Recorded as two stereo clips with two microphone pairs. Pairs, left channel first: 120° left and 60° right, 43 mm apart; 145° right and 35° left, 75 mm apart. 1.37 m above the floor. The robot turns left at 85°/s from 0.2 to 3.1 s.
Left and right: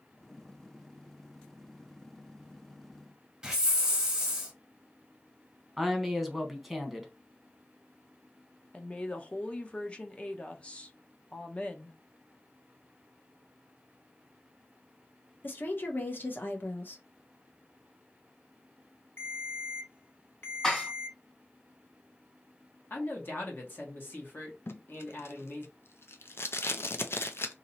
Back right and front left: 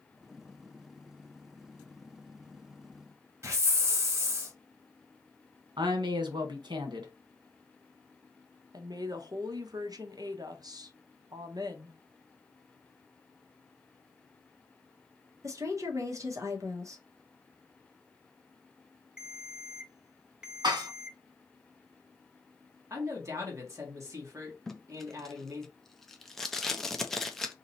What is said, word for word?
I may as well be candid. And may the Holy Virgin aid us. Amen. The stranger raised his eyebrows. I've no doubt of it, said Miss Seifert, and added me.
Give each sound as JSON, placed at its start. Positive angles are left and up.
{"t": 3.4, "sound": "a hiss", "azimuth_deg": 15, "distance_m": 1.0}
{"t": 5.8, "sound": "a woman speaking", "azimuth_deg": 30, "distance_m": 1.1}
{"t": 8.7, "sound": "a woman speaking", "azimuth_deg": 60, "distance_m": 0.7}
{"t": 15.4, "sound": "a woman speaking", "azimuth_deg": 80, "distance_m": 1.1}
{"t": 19.2, "sound": "a ringtone", "azimuth_deg": 110, "distance_m": 1.3}
{"t": 20.6, "sound": "dishes clattering", "azimuth_deg": 45, "distance_m": 1.4}
{"t": 22.9, "sound": "a man speaking", "azimuth_deg": 85, "distance_m": 1.4}
{"t": 24.7, "sound": "tape being pulled", "azimuth_deg": 130, "distance_m": 0.6}